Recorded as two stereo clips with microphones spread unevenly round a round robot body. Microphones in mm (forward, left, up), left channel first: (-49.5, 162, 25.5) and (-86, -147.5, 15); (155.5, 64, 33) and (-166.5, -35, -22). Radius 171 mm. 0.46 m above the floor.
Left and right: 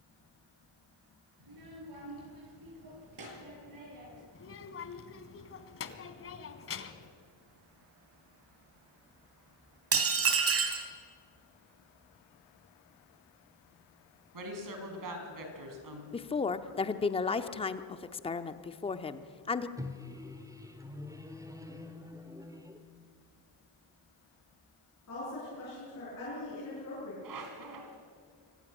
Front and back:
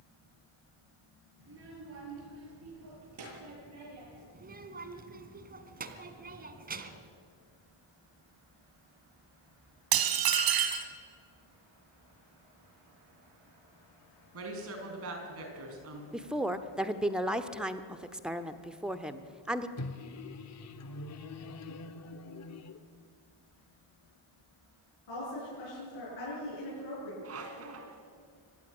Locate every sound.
1.4 s a child speaking: 105° right, 7 m; by 4.2 s 120° right, 10 m
4.3 s a child speaking: 130° left, 2 m
9.9 s dishes clattering: 140° right, 2.5 m
14.3 s a woman speaking: 115° right, 4.5 m
16.1 s a woman speaking: 135° left, 1.0 m
19.8 s a microwave: 20° right, 1.1 m
25.1 s a woman speaking: 35° left, 8.5 m
27.2 s a squeak: 115° right, 2.5 m